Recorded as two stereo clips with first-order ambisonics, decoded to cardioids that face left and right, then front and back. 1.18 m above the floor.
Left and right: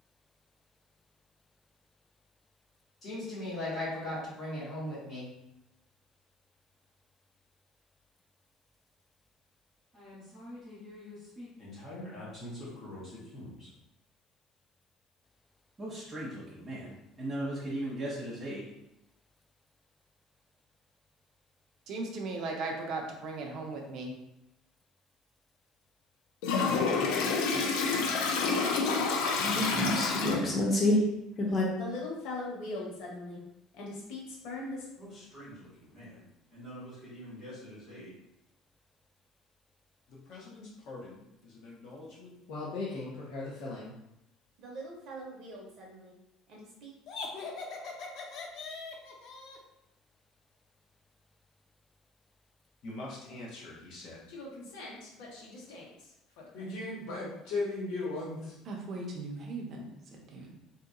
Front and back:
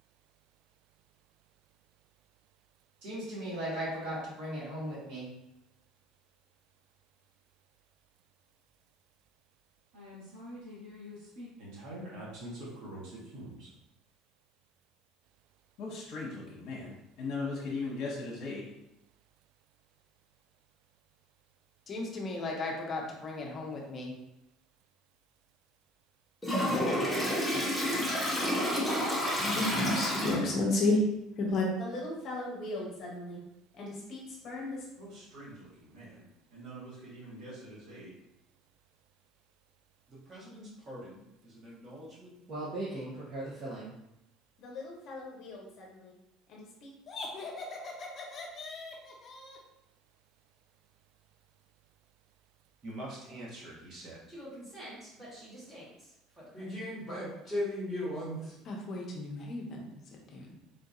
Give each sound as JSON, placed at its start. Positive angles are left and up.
{"t": 3.0, "sound": "a woman speaking", "azimuth_deg": 155, "distance_m": 1.9}
{"t": 9.9, "sound": "a woman speaking", "azimuth_deg": -170, "distance_m": 1.9}
{"t": 11.6, "sound": "a man speaking", "azimuth_deg": 160, "distance_m": 1.2}
{"t": 15.8, "sound": "a man speaking", "azimuth_deg": -10, "distance_m": 0.8}
{"t": 21.9, "sound": "a woman speaking", "azimuth_deg": -60, "distance_m": 0.5}
{"t": 26.4, "sound": "a toilet flushing", "azimuth_deg": 85, "distance_m": 0.5}
{"t": 29.4, "sound": "a woman speaking", "azimuth_deg": 30, "distance_m": 0.6}
{"t": 31.8, "sound": "a woman speaking", "azimuth_deg": 55, "distance_m": 1.1}
{"t": 35.0, "sound": "a man speaking", "azimuth_deg": 180, "distance_m": 1.7}
{"t": 40.1, "sound": "a man speaking", "azimuth_deg": 115, "distance_m": 1.0}
{"t": 42.5, "sound": "a man speaking", "azimuth_deg": 120, "distance_m": 0.8}
{"t": 44.6, "sound": "a woman speaking", "azimuth_deg": -45, "distance_m": 0.6}
{"t": 47.1, "sound": "laughter", "azimuth_deg": 55, "distance_m": 0.6}
{"t": 52.8, "sound": "a man speaking", "azimuth_deg": 135, "distance_m": 1.1}
{"t": 54.3, "sound": "a woman speaking", "azimuth_deg": 100, "distance_m": 1.2}
{"t": 56.5, "sound": "a man speaking", "azimuth_deg": 95, "distance_m": 1.4}
{"t": 58.6, "sound": "a woman speaking", "azimuth_deg": -45, "distance_m": 0.6}